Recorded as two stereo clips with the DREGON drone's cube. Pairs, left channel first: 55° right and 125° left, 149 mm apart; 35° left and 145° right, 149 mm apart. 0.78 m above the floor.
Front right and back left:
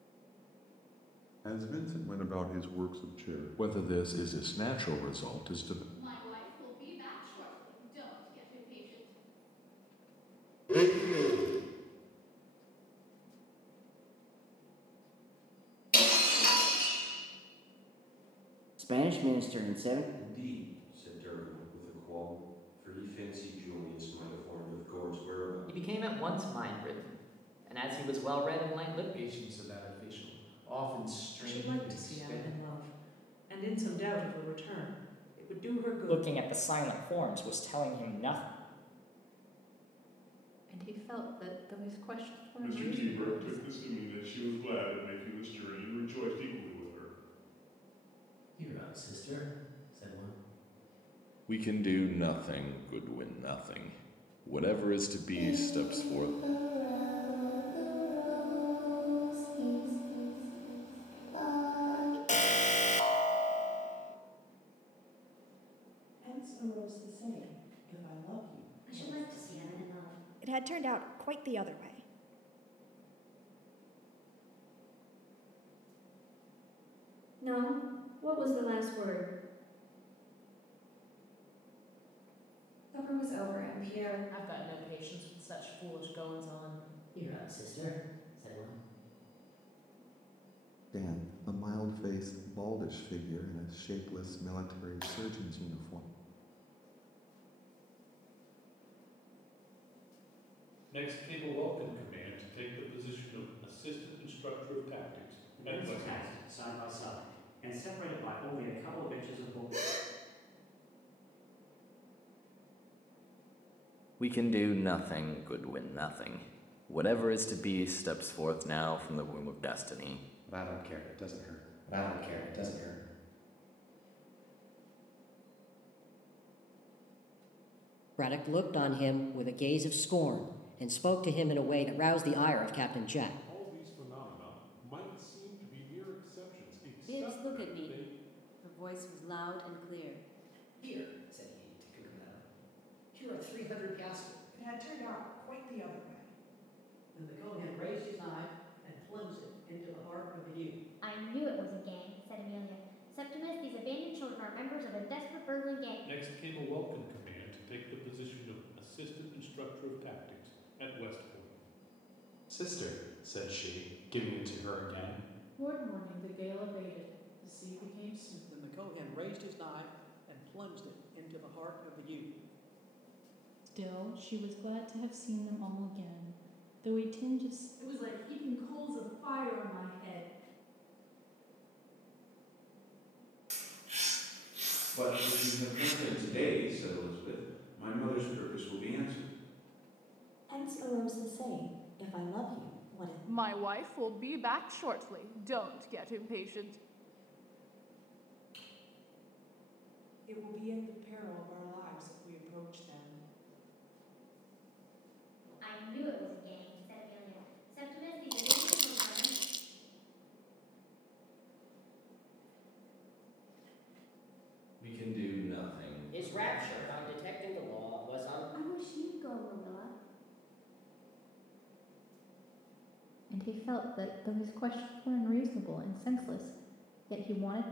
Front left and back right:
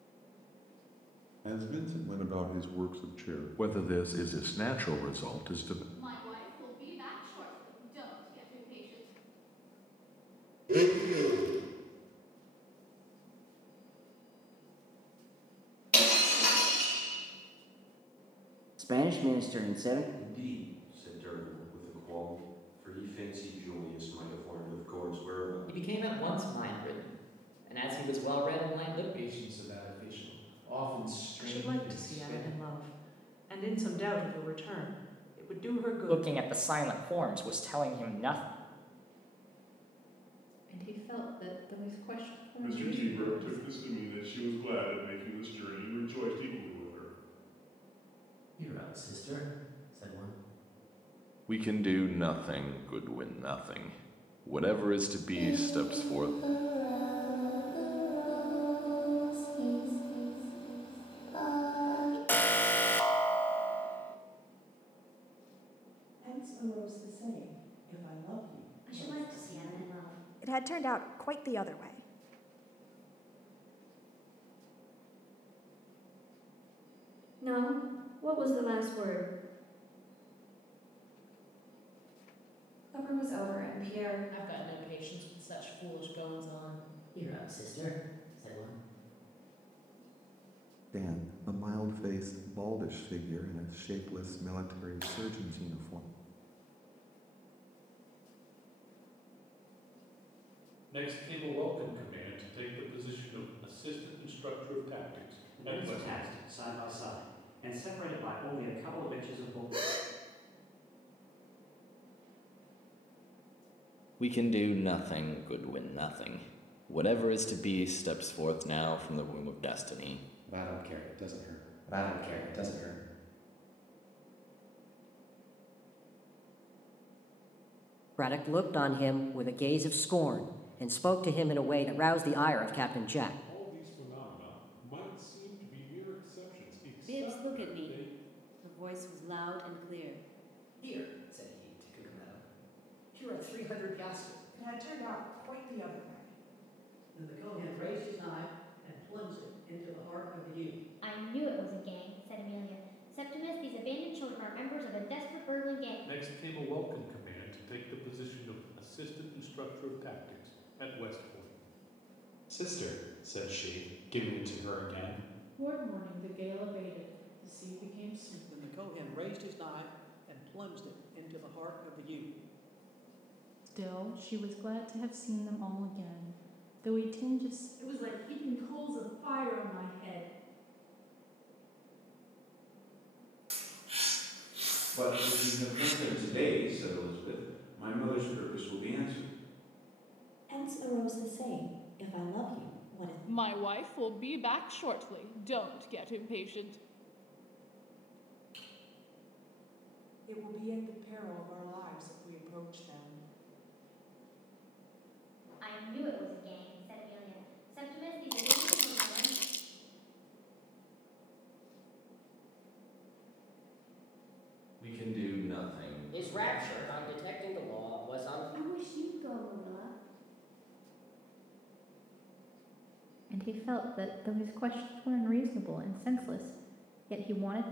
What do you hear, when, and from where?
1.4 s a man speaking: 120° right, 1.9 m; by 3.5 s 105° left, 1.2 m
3.6 s a man speaking: 35° right, 1.1 m
5.9 s a woman speaking: 65° right, 6 m
10.7 s a blender: 135° right, 1.7 m
15.9 s breaking glass: 50° right, 5.5 m
18.8 s a man speaking: 160° left, 0.8 m
20.1 s a man speaking: 65° right, 7 m
25.7 s a man speaking: 40° left, 2.5 m
29.1 s a man speaking: 145° right, 3 m
31.4 s a woman speaking: 50° right, 2.5 m
36.1 s a man speaking: 65° right, 1.3 m
40.7 s a woman speaking: 35° left, 2.5 m
42.6 s a man speaking: 95° right, 4.5 m
48.6 s a man speaking: 75° right, 5 m
51.5 s a man speaking: 65° right, 0.9 m
55.3 s singing: 20° right, 2 m
62.3 s an alarm: 40° right, 0.7 m
66.2 s a woman speaking: 90° right, 5 m
68.9 s a woman speaking: 65° right, 5 m
70.4 s a woman speaking: 105° left, 0.6 m
77.4 s a woman speaking: 165° left, 3 m
82.9 s a woman speaking: 60° right, 6 m
84.3 s a woman speaking: 20° left, 3 m
87.2 s a man speaking: 20° right, 3 m
90.9 s a man speaking: 85° right, 1.2 m
95.0 s a pop: 135° right, 4.5 m
100.9 s a man speaking: 95° right, 4.5 m
105.6 s a man speaking: 90° right, 6.5 m
109.7 s a gasp: 160° left, 1.4 m
114.2 s a man speaking: 15° left, 0.8 m
120.5 s a man speaking: 140° right, 1.4 m
121.9 s a man speaking: 35° right, 4 m
128.2 s a man speaking: 40° right, 0.7 m
133.5 s a man speaking: 20° left, 1.9 m
137.1 s a woman speaking: 110° right, 1.5 m
140.8 s a man speaking: 40° right, 4 m
144.5 s a woman speaking: 85° right, 5 m
147.2 s a man speaking: 130° right, 4.5 m
151.0 s a woman speaking: straight ahead, 1.7 m
156.1 s a man speaking: 30° right, 2.5 m
162.5 s a man speaking: 5° right, 3 m
165.6 s a woman speaking: 115° right, 1.9 m
168.5 s a man speaking: 170° left, 1.5 m
173.7 s a woman speaking: 145° left, 1.0 m
177.8 s a woman speaking: 115° right, 7 m
183.5 s a bird: 165° left, 0.9 m
184.9 s a man speaking: 90° right, 4 m
190.5 s a woman speaking: 5° left, 2.5 m
193.3 s a woman speaking: 55° left, 0.6 m
198.5 s typing on a keyboard: 105° right, 6 m
200.3 s a woman speaking: 160° left, 2.5 m
205.6 s a woman speaking: 65° right, 6 m
208.3 s crumpling: 105° left, 0.5 m
214.8 s a man speaking: 60° right, 5.5 m
216.1 s a man speaking: 25° right, 3 m
218.5 s a woman speaking: 115° right, 1.6 m
223.3 s a woman speaking: 75° right, 0.9 m